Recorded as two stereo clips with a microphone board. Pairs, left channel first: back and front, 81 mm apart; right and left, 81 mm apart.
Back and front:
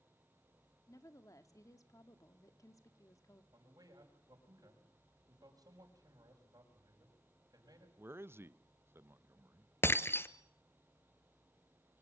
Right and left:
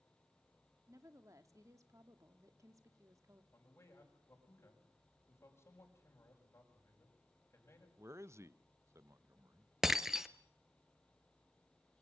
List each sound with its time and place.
0.9 s a woman speaking: 135° left, 1.7 m
3.5 s a man speaking: 35° right, 6 m
8.0 s a man speaking: 50° left, 0.7 m
9.8 s breaking glass: 170° left, 1.0 m